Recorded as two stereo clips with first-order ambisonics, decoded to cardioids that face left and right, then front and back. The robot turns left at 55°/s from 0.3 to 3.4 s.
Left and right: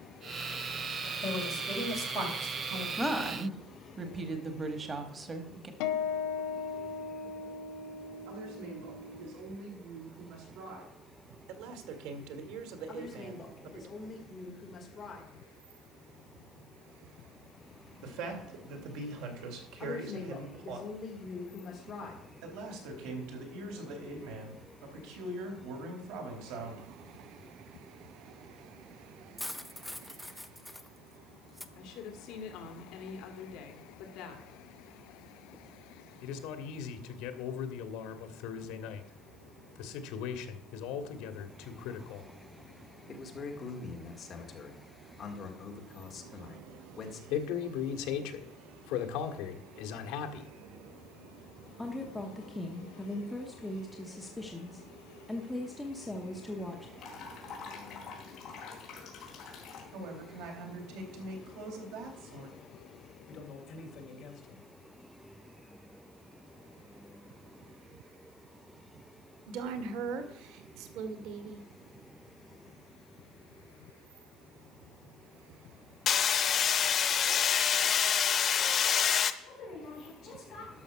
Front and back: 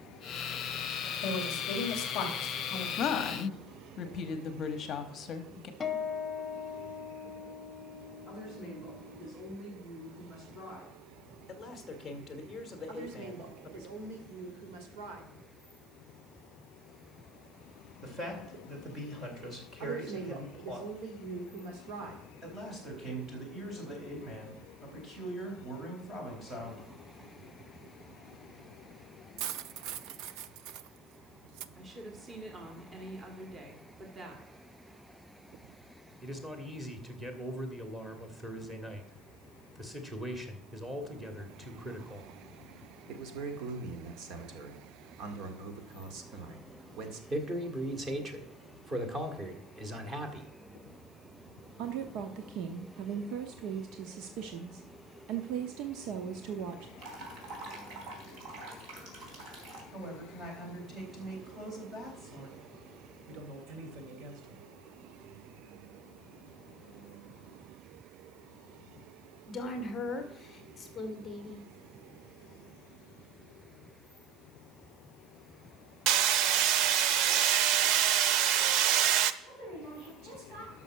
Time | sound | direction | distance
1.2 | a woman speaking | 20° left | 2.5 m
3.0 | a woman speaking | 10° right | 1.2 m
5.8 | a guitar | 75° left | 1.1 m
8.3 | a woman speaking | 105° right | 7 m
11.5 | a man speaking | 75° right | 1.9 m
12.9 | a woman speaking | 160° left | 2.5 m
18.0 | a man speaking | 110° right | 3 m
19.8 | a woman speaking | 155° left | 1.8 m
22.4 | a man speaking | 100° right | 4 m
29.4 | cutlery clinking | straight behind | 0.5 m
31.8 | a woman speaking | 110° left | 1.7 m
36.2 | a man speaking | 100° left | 1.7 m
43.1 | a man speaking | 155° left | 1.9 m
47.3 | a man speaking | 115° left | 1.8 m
51.8 | a woman speaking | 175° left | 0.9 m
57.0 | dripping | 145° left | 3.5 m
59.9 | a woman speaking | 105° right | 3.5 m
63.3 | a man speaking | 145° left | 2.5 m
69.5 | a woman speaking | 70° right | 1.5 m
76.1 | hammering | 150° left | 0.6 m
79.4 | a woman speaking | 145° left | 4.5 m